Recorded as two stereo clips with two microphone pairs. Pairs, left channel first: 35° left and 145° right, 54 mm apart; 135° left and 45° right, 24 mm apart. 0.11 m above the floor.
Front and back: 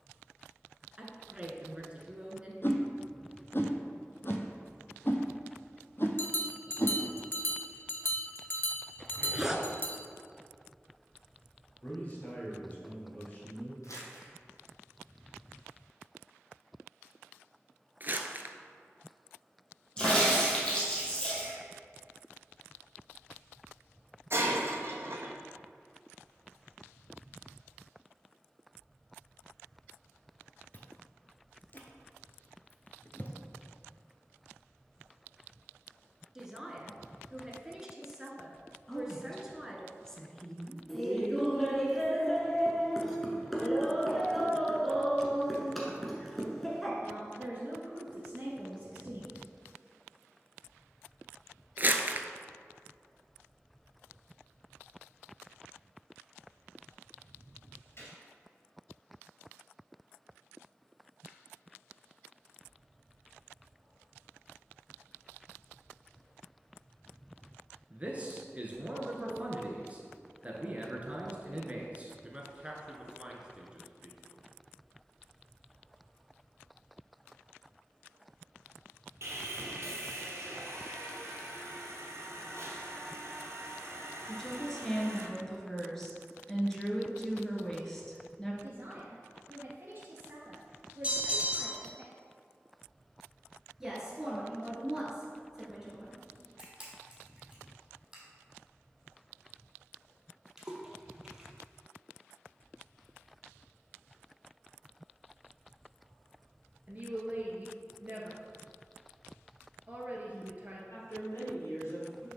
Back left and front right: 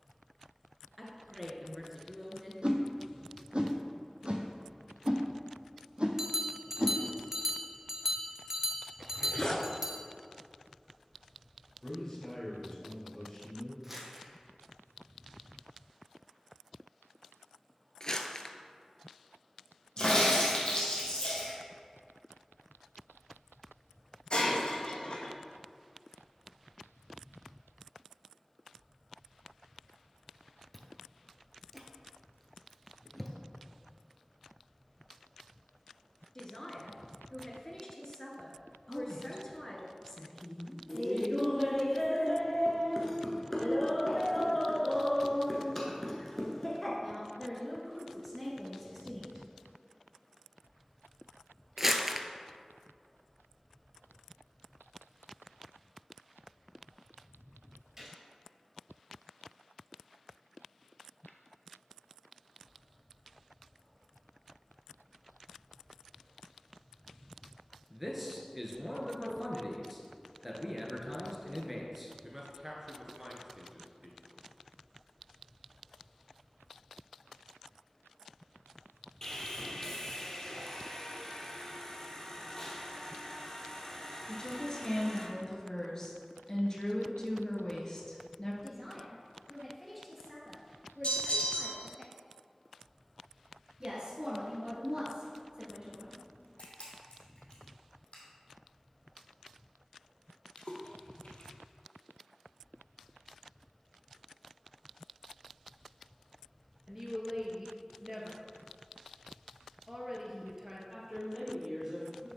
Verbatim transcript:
Great, the words that you wrote in. Rudy Steyer was one of the books she knew. Desire, who had finished his supper, oh, was so tired, said he. Now, there is no proof that Snape was sixteen. This is one of the profundities that we advertised in advance. We must capture the flank pages, people. He took his hand in both of hers and drew it to her waist. Never Desire, who had finished his supper, was so tired of it. Yes, formerly more than once, said Winterbourne. And you a lady? Never. Already he retired after many years of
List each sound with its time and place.
1.0 s a woman speaking: 115° right, 1.3 m
2.6 s a whoosh: 10° right, 0.9 m
6.2 s a bell: 20° left, 0.6 m
9.0 s a zipper: 140° left, 0.8 m
11.8 s a man speaking: 85° left, 2.5 m
13.8 s crumpling: 35° left, 1.4 m
18.0 s crumpling: straight behind, 0.6 m
20.0 s a crack: 105° left, 2.5 m
24.3 s breaking glass: 175° left, 1.1 m
30.7 s chewing: 60° left, 0.8 m
36.4 s a man speaking: 145° left, 1.2 m
38.9 s a woman speaking: 100° left, 1.2 m
40.9 s laughter: 110° left, 1.0 m
47.0 s a woman speaking: 115° right, 1.7 m
51.8 s crumpling: 110° right, 0.6 m
58.0 s a gunshot: 25° left, 2.5 m
61.3 s tapping: 135° left, 0.7 m
67.9 s a man speaking: 120° right, 1.2 m
72.2 s a man speaking: 95° right, 1.2 m
79.2 s sawing: 160° right, 1.4 m
84.3 s a woman speaking: 110° left, 1.7 m
88.6 s a man speaking: 115° right, 1.6 m
91.0 s a bell: 150° left, 1.3 m
93.8 s a woman speaking: 75° right, 1.9 m
96.6 s a camera shutter: 135° left, 2.5 m
100.6 s a splash: 135° left, 1.4 m
106.9 s a woman speaking: 100° right, 1.7 m
110.9 s a woman speaking: 35° left, 2.5 m